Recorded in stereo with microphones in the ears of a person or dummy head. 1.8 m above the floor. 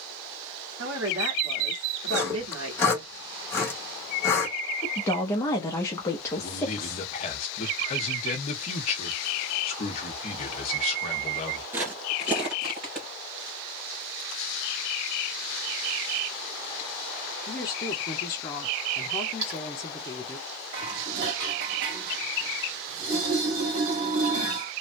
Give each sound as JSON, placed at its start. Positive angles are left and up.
{"t": 0.8, "sound": "a woman speaking", "side_deg": -80, "distance_m": 1.5}
{"t": 2.1, "sound": "sawing", "side_deg": 5, "distance_m": 1.2}
{"t": 4.8, "sound": "a woman speaking", "side_deg": 20, "distance_m": 0.8}
{"t": 6.4, "sound": "a man speaking", "side_deg": 40, "distance_m": 1.0}
{"t": 11.7, "sound": "footsteps", "side_deg": -15, "distance_m": 1.9}
{"t": 17.5, "sound": "a woman speaking", "side_deg": 20, "distance_m": 0.6}
{"t": 19.4, "sound": "a splash", "side_deg": -60, "distance_m": 2.0}
{"t": 20.7, "sound": "dishes clattering", "side_deg": -60, "distance_m": 1.9}